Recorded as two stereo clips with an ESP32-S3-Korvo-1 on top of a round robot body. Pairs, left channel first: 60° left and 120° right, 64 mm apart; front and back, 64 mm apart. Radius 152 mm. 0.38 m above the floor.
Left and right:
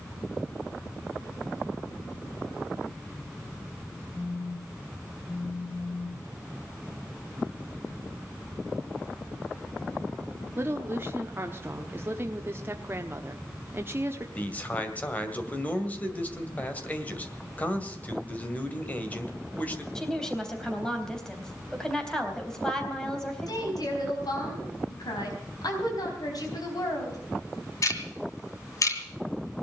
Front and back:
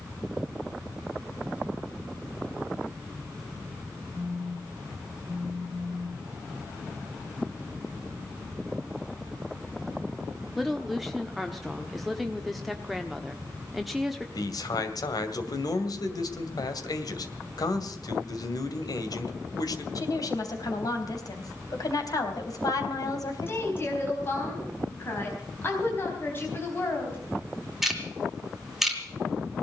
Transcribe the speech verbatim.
Little Lucien Armstrong is living with his step-grandmother, and she has... Re- These high tides of enormously distant past ages constitute the denuding agent which... The- she knew she must have come a long distance, but could not tell if it was five miles or fifty. Nay, dear little fawn, he cried, I would not hurt you for the world.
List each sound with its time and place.
4.1 s a phone buzzing: 65° left, 1.1 m
10.6 s a woman speaking: 90° right, 1.3 m
14.3 s a man speaking: 5° right, 2.5 m
19.9 s a woman speaking: 20° right, 3.5 m
23.5 s a woman speaking: 55° left, 4.5 m
27.8 s ticking: 95° left, 2.5 m